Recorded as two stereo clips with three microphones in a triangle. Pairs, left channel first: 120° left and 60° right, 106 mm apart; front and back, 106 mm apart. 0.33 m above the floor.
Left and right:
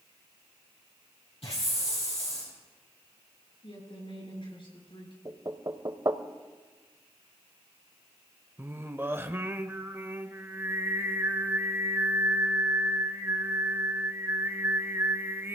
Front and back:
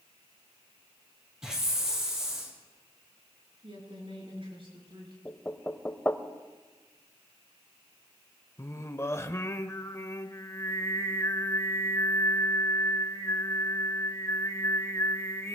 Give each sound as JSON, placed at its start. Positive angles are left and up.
{"t": 1.4, "sound": "a hiss", "azimuth_deg": 95, "distance_m": 5.0}
{"t": 3.6, "sound": "a woman speaking", "azimuth_deg": 150, "distance_m": 6.0}
{"t": 5.2, "sound": "knocking", "azimuth_deg": -60, "distance_m": 0.8}
{"t": 8.6, "sound": "singing", "azimuth_deg": -20, "distance_m": 0.7}